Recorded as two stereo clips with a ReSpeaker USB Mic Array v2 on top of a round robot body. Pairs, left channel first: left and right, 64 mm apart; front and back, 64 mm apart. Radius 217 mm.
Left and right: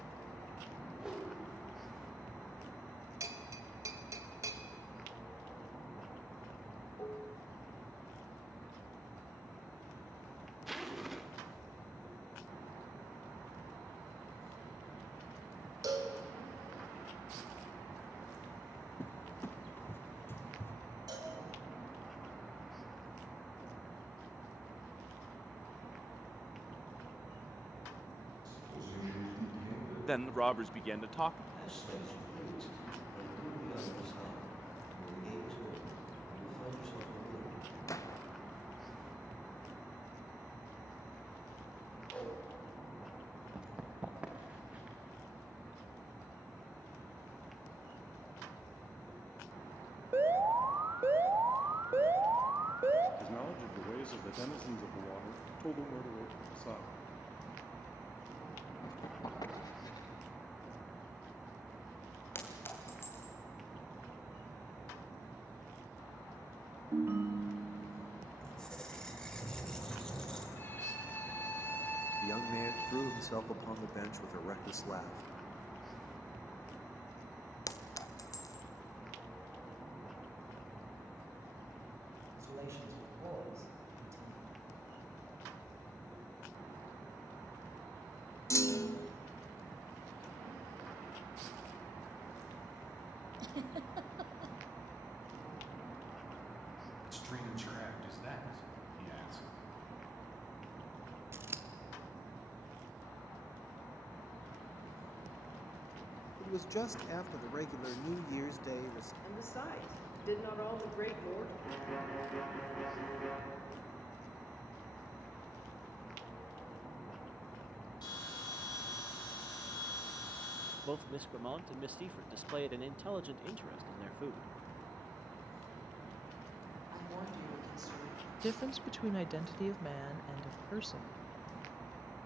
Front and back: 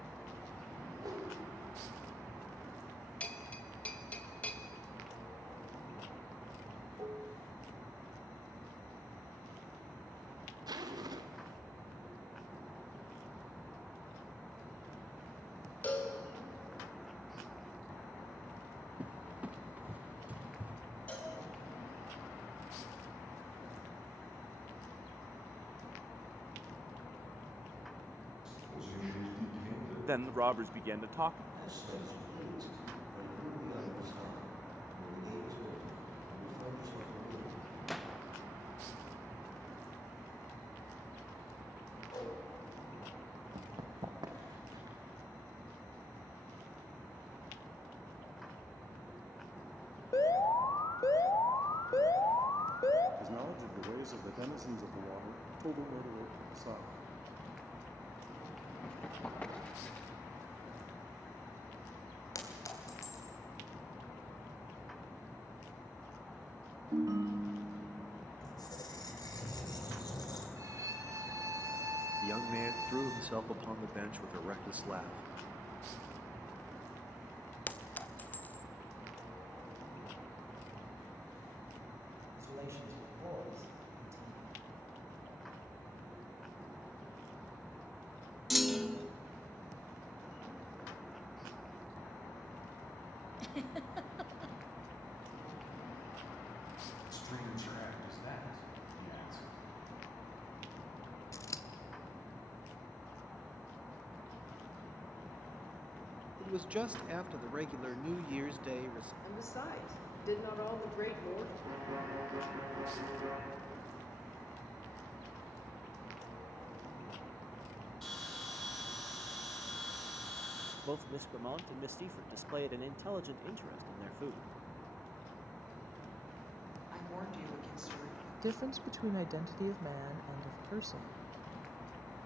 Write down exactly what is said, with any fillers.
Then the robbers began to talk. His knowledge of the ways of the denizens of the water told him where to wait for the sun. The young man threw himself upon the bench with a reckless laugh. His relations with boys continued. What strange act is that? He asked. It was just after the regular New Year's Day reception. And besides, did not all the great lords... Both Miss Grammont and Miss Seyffert displayed an intelligent interest in their food. I warned you against Eureka. Difference between identity of man and of person.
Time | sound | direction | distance
1.0 | a whoosh | 170° right | 4.5 m
3.2 | a bell | 65° right | 2 m
7.0 | dishes clattering | 145° left | 1.7 m
10.7 | a zipper | straight behind | 1.2 m
15.8 | a cowbell | 65° right | 3 m
19.0 | a cupboard door | 125° left | 1.5 m
21.1 | a cowbell | 70° right | 3.5 m
28.4 | a man speaking | 100° right | 9 m
30.1 | a man speaking | 170° left | 0.6 m
31.5 | a man speaking | 170° left | 6.5 m
37.9 | a gunshot | 90° left | 1.5 m
42.1 | a whoosh | 20° left | 4.5 m
43.5 | running footsteps | 170° right | 1.1 m
50.1 | an alarm | 35° right | 0.9 m
53.2 | a man speaking | 160° left | 1.5 m
58.8 | running footsteps | 70° left | 8 m
62.4 | a clink | 35° left | 3 m
66.9 | a ringtone | 145° right | 0.5 m
68.4 | a squeak | 10° left | 3 m
70.6 | a violin | 145° left | 2.5 m
72.2 | a man speaking | 115° left | 1.4 m
77.7 | a clink | 65° left | 1.1 m
82.3 | a man speaking | 135° right | 5 m
88.5 | a clunk | 95° left | 1.0 m
93.4 | a giggle | 90° right | 1.0 m
97.0 | a man speaking | straight ahead | 6 m
101.3 | scissors | 35° right | 0.9 m
106.4 | a man speaking | 115° left | 1.0 m
109.2 | a woman speaking | 40° left | 3 m
111.6 | a violin | straight behind | 6 m
118.0 | a bell | 85° left | 7 m
120.8 | a man speaking | 150° right | 0.6 m
126.9 | a woman speaking | 100° right | 4 m
128.4 | a woman speaking | 175° left | 0.7 m